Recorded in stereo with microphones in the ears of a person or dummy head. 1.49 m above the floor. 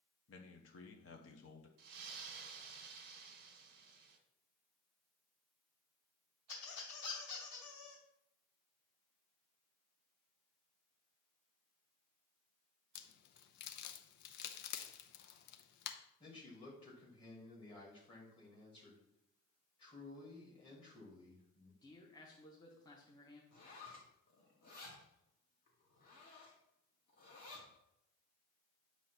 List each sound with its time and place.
0.3 s a man speaking: 65° left (ahead or behind), 1.1 m
1.8 s a splash: 60° right (ahead or behind), 1.1 m
6.5 s a squeak: 65° left (ahead or behind), 2.5 m
12.9 s a crack: 60° left (ahead or behind), 0.8 m
16.2 s a man speaking: 25° left (ahead or behind), 2.5 m
21.8 s a man speaking: 20° left (ahead or behind), 0.9 m
23.5 s a zipper: 45° left (ahead or behind), 1.7 m